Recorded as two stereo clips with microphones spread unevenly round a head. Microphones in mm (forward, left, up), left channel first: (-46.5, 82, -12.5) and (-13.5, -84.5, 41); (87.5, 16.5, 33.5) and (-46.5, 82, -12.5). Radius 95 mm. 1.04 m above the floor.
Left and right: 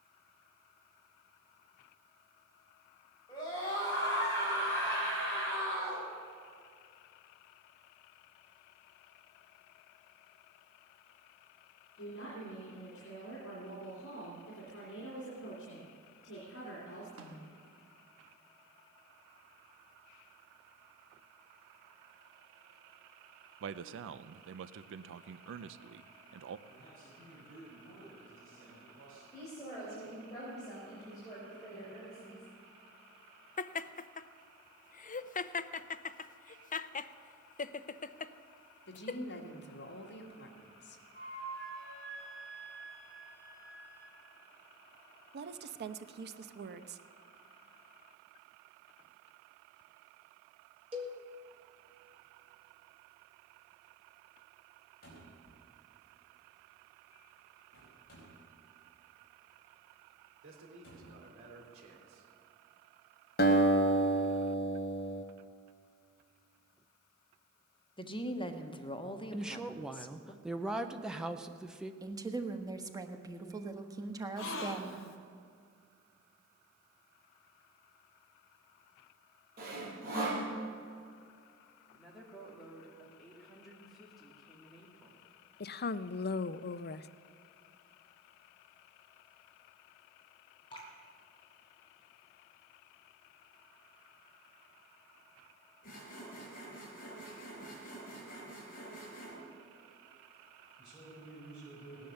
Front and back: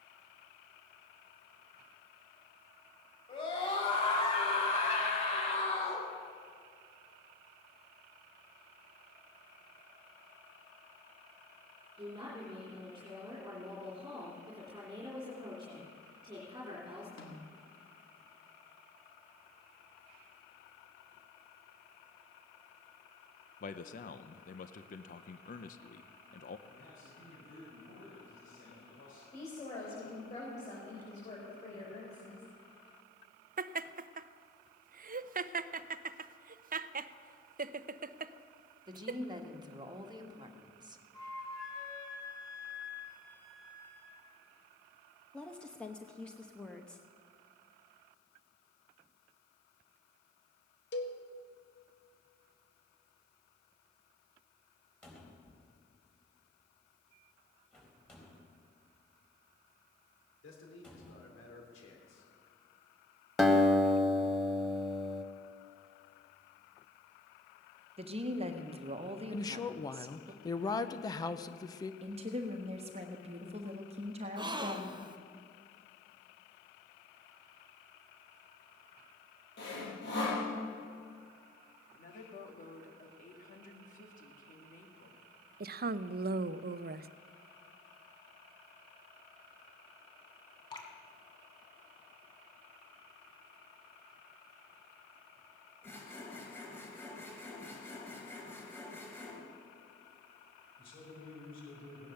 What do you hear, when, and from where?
3.3 s a scream: 30° left, 5 m; by 6.1 s 15° left, 7 m
12.0 s a woman speaking: 90° left, 3.5 m
17.2 s a snare drum: 55° right, 2.0 m
23.6 s a man speaking: 75° right, 0.6 m
26.7 s a man speaking: 45° right, 4.5 m
29.3 s a woman speaking: 25° left, 4 m
33.6 s laughter: 135° left, 0.6 m
38.9 s a woman speaking: 95° left, 1.8 m
41.1 s a flute: 35° left, 5.5 m
45.3 s a woman speaking: 115° right, 0.8 m
50.9 s a cowbell: 10° right, 1.7 m
55.0 s a cupboard door: 55° left, 4.5 m
60.4 s a man speaking: 45° right, 3.5 m
63.4 s a guitar: 55° left, 1.3 m
68.0 s a woman speaking: 140° left, 1.1 m
69.3 s a woman speaking: 50° left, 0.7 m
72.0 s a woman speaking: 155° right, 1.3 m
74.4 s a gasp: 90° left, 1.1 m
79.6 s sawing: 35° right, 5.5 m
81.9 s a woman speaking: 15° left, 2.5 m
85.6 s a woman speaking: 130° left, 0.5 m
90.7 s dripping: 30° left, 2.5 m
95.8 s sawing: 50° left, 7 m
100.8 s a man speaking: 10° left, 5.5 m